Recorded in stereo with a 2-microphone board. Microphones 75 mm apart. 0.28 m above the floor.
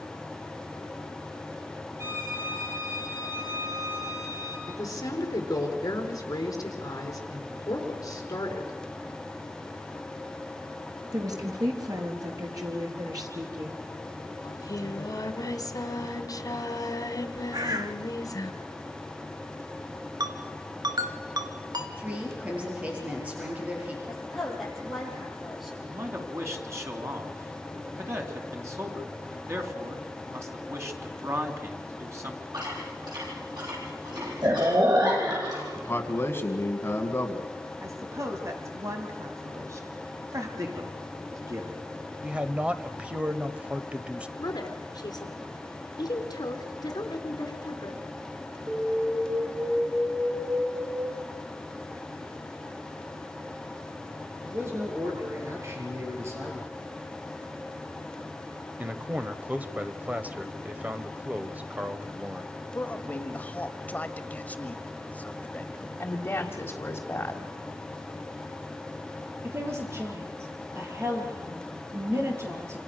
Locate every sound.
2.0 s a violin: 35° right (ahead or behind), 7.5 m
4.7 s a woman speaking: 50° left (ahead or behind), 4.5 m
11.1 s a woman speaking: 55° right (ahead or behind), 4 m
14.4 s singing: 55° left (ahead or behind), 1.5 m
17.5 s a bird: 65° right (ahead or behind), 1.5 m
20.2 s a ringtone: 65° right (ahead or behind), 1.8 m
22.0 s a woman speaking: 20° right (ahead or behind), 6.5 m
24.1 s a woman speaking: centre (ahead or behind), 8 m
25.9 s a man speaking: 40° right (ahead or behind), 3 m
32.5 s chewing: 65° right (ahead or behind), 9.5 m
35.8 s a man speaking: 30° left (ahead or behind), 2 m
37.8 s a woman speaking: 45° right (ahead or behind), 2 m
40.6 s a man speaking: 50° right (ahead or behind), 3.5 m
42.2 s a man speaking: 15° right (ahead or behind), 1.0 m
44.4 s a woman speaking: 60° left (ahead or behind), 2.5 m
48.7 s an alarm: 35° right (ahead or behind), 8 m
54.4 s a man speaking: 40° right (ahead or behind), 5 m
58.8 s a man speaking: 20° right (ahead or behind), 1.1 m
62.7 s a man speaking: 20° left (ahead or behind), 1.3 m
66.0 s a woman speaking: 30° left (ahead or behind), 1.8 m
69.4 s a woman speaking: 40° right (ahead or behind), 6 m